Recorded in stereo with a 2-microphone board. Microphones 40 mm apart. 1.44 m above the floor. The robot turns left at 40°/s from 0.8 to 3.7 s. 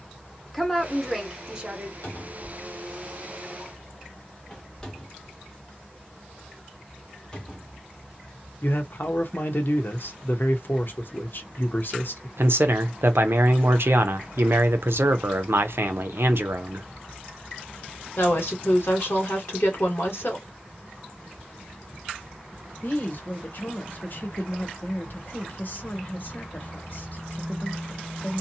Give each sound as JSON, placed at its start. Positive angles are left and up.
{"t": 0.5, "sound": "a woman speaking", "azimuth_deg": 0, "distance_m": 0.9}
{"t": 2.0, "sound": "a cupboard door", "side_deg": 70, "distance_m": 1.1}
{"t": 8.6, "sound": "a man speaking", "side_deg": 60, "distance_m": 0.8}
{"t": 12.4, "sound": "a man speaking", "side_deg": -75, "distance_m": 0.6}
{"t": 18.2, "sound": "a woman speaking", "side_deg": 70, "distance_m": 1.2}
{"t": 22.8, "sound": "a woman speaking", "side_deg": 50, "distance_m": 0.9}